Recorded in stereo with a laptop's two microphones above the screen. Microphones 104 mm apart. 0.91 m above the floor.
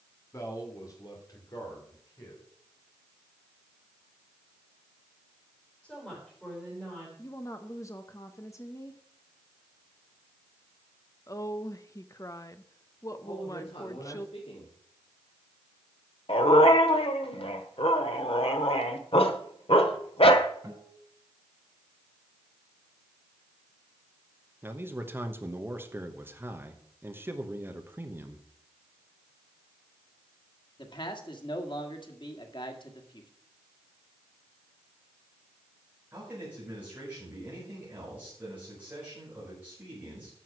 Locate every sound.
0.3 s a man speaking: 30° left (ahead or behind), 1.5 m; by 2.4 s 45° left (ahead or behind), 3.5 m
5.8 s a woman speaking: 10° left (ahead or behind), 4.5 m
7.2 s a woman speaking: 30° left (ahead or behind), 0.7 m
11.3 s a woman speaking: 35° left (ahead or behind), 0.6 m
13.3 s a man speaking: 70° left (ahead or behind), 3 m
16.3 s a dog barking: 65° left (ahead or behind), 1.2 m
20.6 s a guitar: 25° right (ahead or behind), 6 m
24.6 s a man speaking: 20° right (ahead or behind), 1.0 m
30.8 s a man speaking: 50° left (ahead or behind), 1.9 m
36.1 s a man speaking: 15° right (ahead or behind), 4.5 m